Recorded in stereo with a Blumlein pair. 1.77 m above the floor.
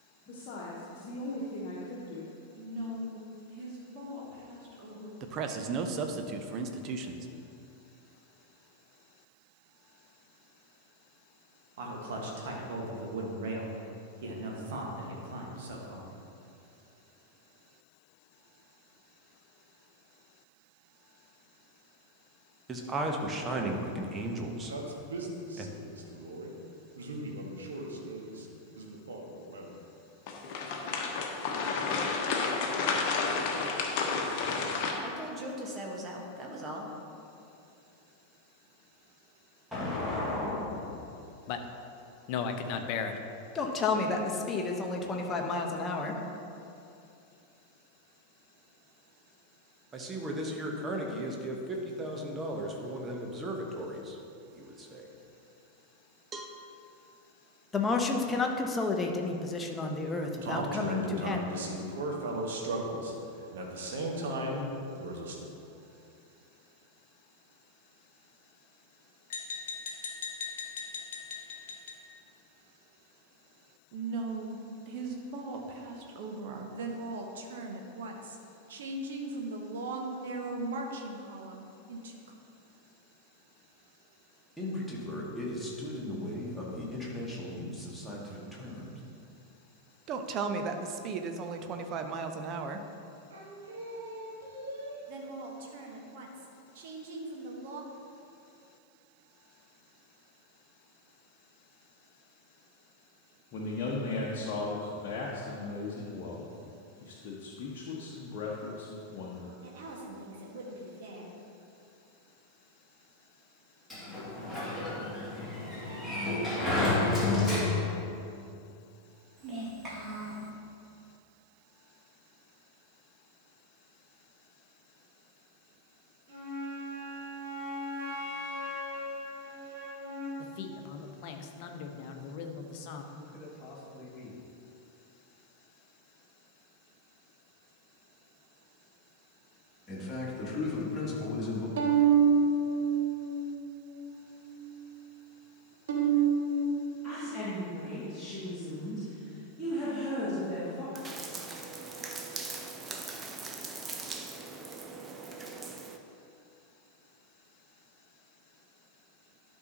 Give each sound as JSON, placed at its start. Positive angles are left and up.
{"t": 0.3, "sound": "a woman speaking", "azimuth_deg": 45, "distance_m": 1.2}
{"t": 2.5, "sound": "a woman speaking", "azimuth_deg": -40, "distance_m": 2.5}
{"t": 5.2, "sound": "a man speaking", "azimuth_deg": -35, "distance_m": 0.7}
{"t": 11.8, "sound": "a man speaking", "azimuth_deg": -55, "distance_m": 1.6}
{"t": 22.7, "sound": "a man speaking", "azimuth_deg": -20, "distance_m": 1.0}
{"t": 24.7, "sound": "a man speaking", "azimuth_deg": -65, "distance_m": 1.1}
{"t": 30.3, "sound": "a rattle", "azimuth_deg": 45, "distance_m": 1.1}
{"t": 35.0, "sound": "a woman speaking", "azimuth_deg": -25, "distance_m": 1.3}
{"t": 39.7, "sound": "an explosion", "azimuth_deg": -5, "distance_m": 1.9}
{"t": 41.5, "sound": "a man speaking", "azimuth_deg": 45, "distance_m": 0.7}
{"t": 43.5, "sound": "a woman speaking", "azimuth_deg": 20, "distance_m": 1.1}
{"t": 49.9, "sound": "a man speaking", "azimuth_deg": -20, "distance_m": 1.1}
{"t": 56.3, "sound": "a cowbell", "azimuth_deg": -20, "distance_m": 0.6}
{"t": 57.7, "sound": "a man speaking", "azimuth_deg": 10, "distance_m": 0.9}
{"t": 60.4, "sound": "a man speaking", "azimuth_deg": -55, "distance_m": 1.3}
{"t": 69.3, "sound": "tapping", "azimuth_deg": 60, "distance_m": 1.1}
{"t": 73.9, "sound": "a woman speaking", "azimuth_deg": -45, "distance_m": 1.0}
{"t": 76.8, "sound": "a woman speaking", "azimuth_deg": -60, "distance_m": 0.8}
{"t": 84.6, "sound": "a man speaking", "azimuth_deg": -5, "distance_m": 2.0}
{"t": 90.1, "sound": "a woman speaking", "azimuth_deg": -35, "distance_m": 0.7}
{"t": 93.3, "sound": "singing", "azimuth_deg": -65, "distance_m": 1.3}
{"t": 95.1, "sound": "a woman speaking", "azimuth_deg": -50, "distance_m": 1.2}
{"t": 103.5, "sound": "a man speaking", "azimuth_deg": 40, "distance_m": 1.1}
{"t": 109.6, "sound": "a woman speaking", "azimuth_deg": -55, "distance_m": 1.7}
{"t": 113.9, "sound": "a sliding door", "azimuth_deg": 0, "distance_m": 2.5}
{"t": 119.4, "sound": "a child speaking", "azimuth_deg": -30, "distance_m": 2.0}
{"t": 126.3, "sound": "a flute", "azimuth_deg": -55, "distance_m": 1.8}
{"t": 130.4, "sound": "a man speaking", "azimuth_deg": 45, "distance_m": 0.9}
{"t": 133.1, "sound": "a man speaking", "azimuth_deg": 30, "distance_m": 2.5}
{"t": 139.9, "sound": "a man speaking", "azimuth_deg": 15, "distance_m": 2.5}
{"t": 141.8, "sound": "a violin", "azimuth_deg": -60, "distance_m": 1.1}
{"t": 147.0, "sound": "a woman speaking", "azimuth_deg": -5, "distance_m": 2.5}
{"t": 150.9, "sound": "dripping", "azimuth_deg": -20, "distance_m": 0.7}